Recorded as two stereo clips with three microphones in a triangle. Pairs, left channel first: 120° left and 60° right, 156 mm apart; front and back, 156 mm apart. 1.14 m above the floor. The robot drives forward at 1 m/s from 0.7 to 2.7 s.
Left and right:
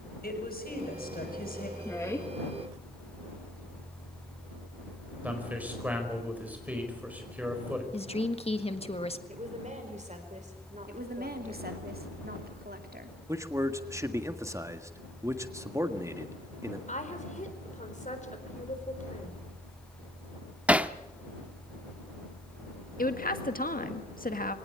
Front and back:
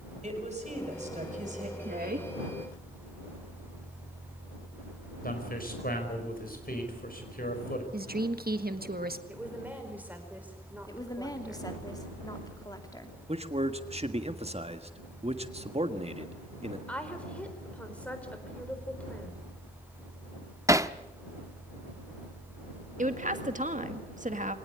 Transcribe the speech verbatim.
It was he that stuck his head. Okay. Sunfish scrambled with his feet for secure footing. His dream keyed him to a risk. It was the man who sent this, not It was the, the man who sent this, not the collector. Which words should be emphasized? Which subordinated? In an I have hit upon such a beautiful plan. It would pass the time, said Hap.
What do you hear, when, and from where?
0.2 s a woman speaking: 135° left, 6.5 m; by 1.7 s 140° left, 7.5 m
1.8 s a woman speaking: 165° right, 1.8 m; by 2.3 s 170° right, 2 m
5.2 s a man speaking: 20° left, 5 m
7.9 s a woman speaking: 170° left, 1.5 m
9.3 s a woman speaking: 100° right, 5 m
10.9 s a woman speaking: 65° right, 3 m
13.3 s a man speaking: 130° right, 1.6 m
16.9 s a woman speaking: 80° left, 4 m
20.7 s hammering: 130° right, 0.7 m
23.0 s a woman speaking: 145° left, 1.6 m